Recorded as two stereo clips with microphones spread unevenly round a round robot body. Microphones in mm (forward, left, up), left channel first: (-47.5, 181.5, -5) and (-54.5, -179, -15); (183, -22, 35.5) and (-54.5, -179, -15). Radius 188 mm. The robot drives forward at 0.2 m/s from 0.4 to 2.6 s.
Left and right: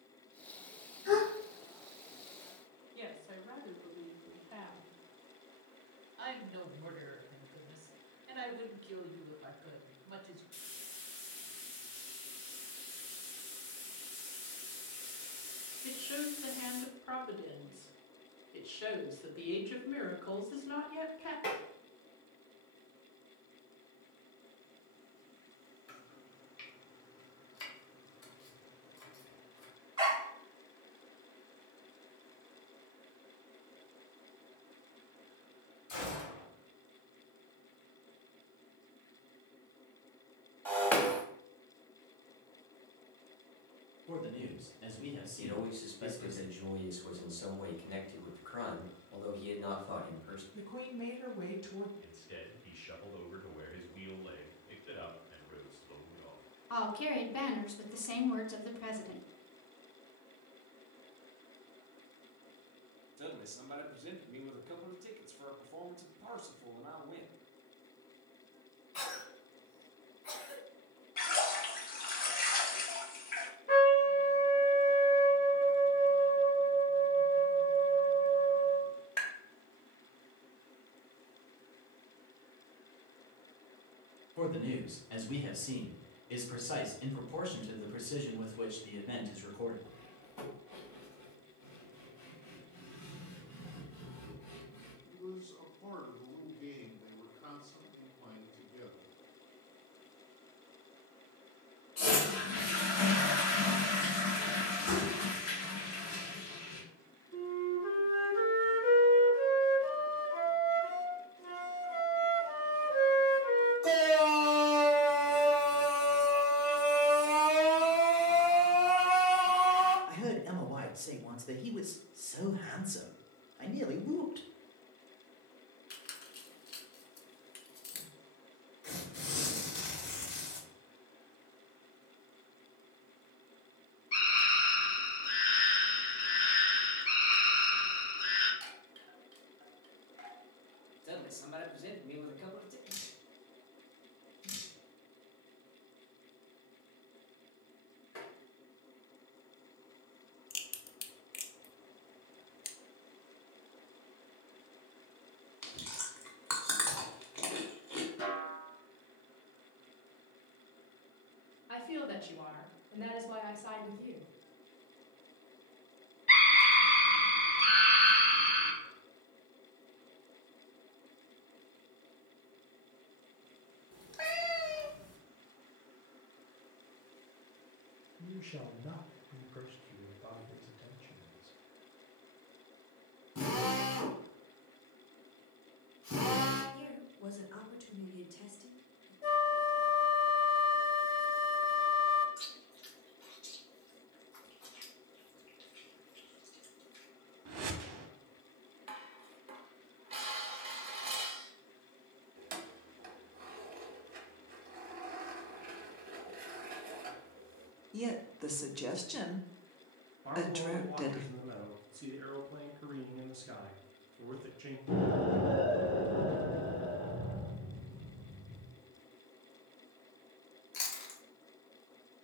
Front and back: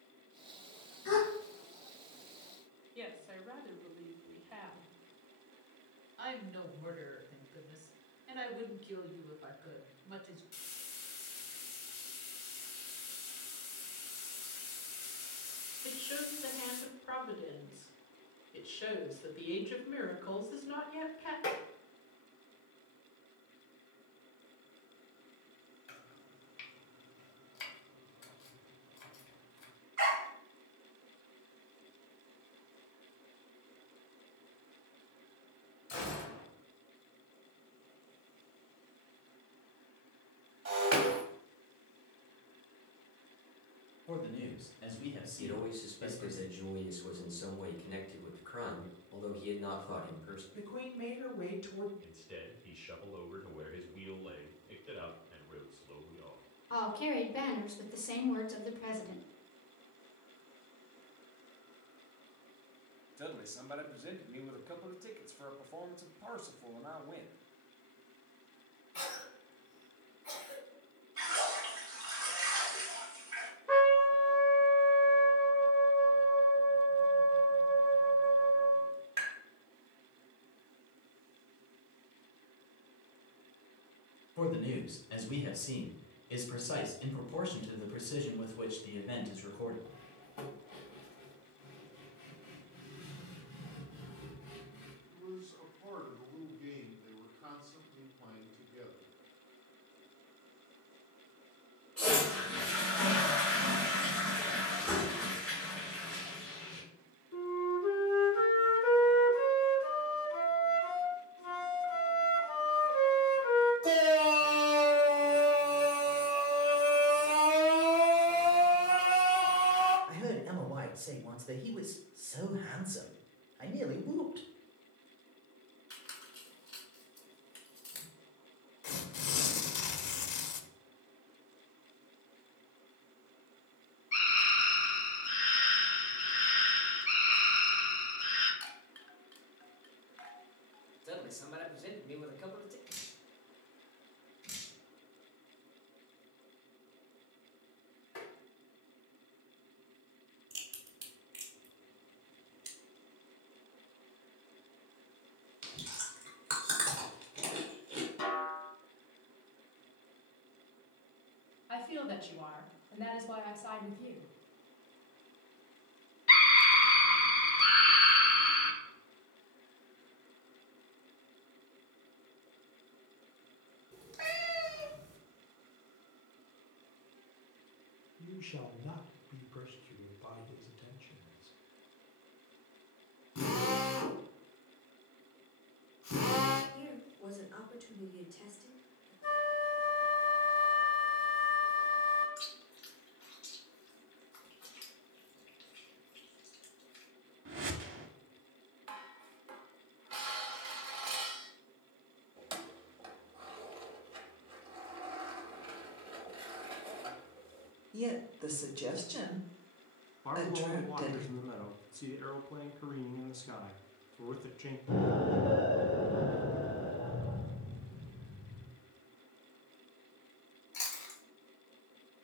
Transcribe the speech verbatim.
Yes, I rather believe we have. I'm no murderer, thank goodness, and I wouldn't kill you if I could, much as... It shows the hand of Providence. It shows that the age of miracles is not yet past. For the news, as we have seen, he had always suspected that Julius was in some way connected with the crime, although he had not fought him personally. The queen made her way toward... Instead, he shuffled over to where his wheel lay, picked it up, and rode slowly off. All carried banners with the same words of the president. Suddenly, somebody presented me with a couple of tickets for a performance of Parsifal, and I went. For the news, as we have seen, is precise in proportion to the precision with which the event is recorded. It was a part of a little game they were constantly playing together. Say once that he was so handsome, I nearly whooped. Suddenly, somebody presented me with a couple of tickets. I feel that you are, and that is why I side with you. You shall not be persecuted by his attentions. Here was an opportunity to test him. Yet the suggestion attracted. Waters in the meadow, see the aeroplane careening in the sky. Terrific change.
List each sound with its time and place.
1.1 s a gasp: 20° left, 1.7 m
3.0 s a woman speaking: 155° left, 1.2 m
6.2 s a woman speaking: 140° right, 1.1 m
10.5 s frying: 40° left, 1.2 m
15.8 s a woman speaking: 70° left, 1.2 m
21.4 s tapping: 30° left, 2 m
25.9 s chopping: 35° left, 1.2 m
30.0 s a dog barking: 170° right, 0.9 m
35.9 s a gunshot: 60° left, 2.5 m
40.6 s breaking glass: 175° left, 0.9 m
44.1 s a man speaking: 50° left, 0.8 m
45.4 s a man speaking: 75° left, 1.9 m
50.5 s a woman speaking: 35° left, 2.5 m
52.0 s a man speaking: 130° left, 2 m
56.7 s a woman speaking: 95° left, 0.9 m
63.2 s a man speaking: 120° right, 0.7 m
68.9 s a cough: 90° left, 2.5 m
71.2 s a splash: 155° left, 0.7 m
73.7 s a trumpet: 135° left, 1.0 m
79.2 s tapping: 175° left, 1.1 m
84.4 s a man speaking: 60° left, 1.6 m
89.8 s cutlery clinking: 50° left, 2 m
95.0 s a man speaking: 165° left, 1.3 m
102.0 s a toilet flushing: 125° left, 1.4 m
107.3 s a flute: 25° left, 1.4 m
113.8 s a shout: 175° right, 1.5 m
120.1 s a man speaking: 155° left, 1.0 m
125.9 s a squeak: 120° left, 0.6 m
128.8 s tearing paper: 30° left, 0.5 m
134.1 s a scream: 85° left, 1.7 m
138.6 s a chime: 65° right, 0.9 m
141.0 s a man speaking: 135° left, 1.3 m
142.9 s dripping: 125° left, 1.2 m
148.2 s tapping: 45° left, 2 m
150.5 s a crack: 150° left, 0.6 m
155.6 s chewing: 170° left, 1.5 m
158.2 s a snare drum: 25° left, 1.1 m
161.7 s a woman speaking: 70° left, 1.2 m
166.3 s a scream: 25° left, 0.8 m
173.9 s a cat meowing: 165° left, 1.2 m
178.2 s a man speaking: 20° left, 1.7 m
183.3 s a drill: 35° left, 2.5 m
186.7 s a woman speaking: 125° left, 1.3 m
189.2 s a flute: 80° left, 0.7 m
192.4 s chewing: 50° left, 1.8 m
197.4 s a whoosh: 125° right, 0.7 m
198.9 s dishes clattering: 165° right, 0.7 m
202.4 s keys jangling: 125° right, 0.5 m
207.9 s a woman speaking: straight behind, 0.7 m
210.2 s a man speaking: 35° right, 0.8 m
214.9 s an explosion: 80° left, 1.4 m
220.7 s chewing: 75° left, 1.1 m